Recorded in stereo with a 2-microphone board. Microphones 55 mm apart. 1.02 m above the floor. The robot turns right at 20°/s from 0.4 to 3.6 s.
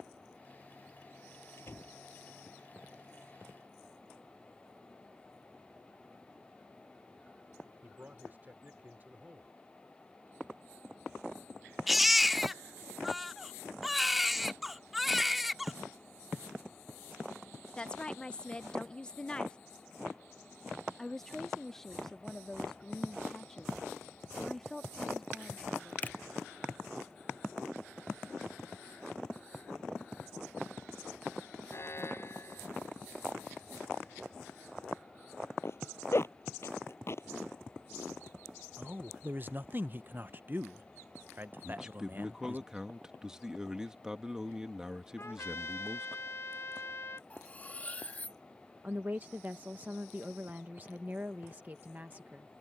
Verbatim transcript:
That's right, my Smid. Don't use the knife. I was tracing the shapes of one of those green patches, so I felt something bad. Oh, there is nothing he cannot do, cried the fat little man. Which biblical account does the earliest Babylonian narrative resemble most? On the way to the vessel, some of the overlanders had narrowly escaped a massacre.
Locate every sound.
1.6 s a door slam: 50° left (ahead or behind); by 2.0 s 40° left (ahead or behind)
7.8 s a man speaking: 35° right (ahead or behind)
11.9 s a baby crying: 5° right (ahead or behind)
17.8 s a woman speaking: 20° left (ahead or behind)
21.0 s a woman speaking: 5° left (ahead or behind)
26.0 s a finger snap: 30° left (ahead or behind)
31.7 s an alarm: 45° left (ahead or behind)
35.6 s a zipper: 50° left (ahead or behind)
38.8 s a man speaking: 35° right (ahead or behind)
41.6 s a man speaking: 10° right (ahead or behind)
45.2 s a trumpet: 50° left (ahead or behind)
47.3 s cutlery clinking: 25° left (ahead or behind)
48.8 s a woman speaking: 30° right (ahead or behind)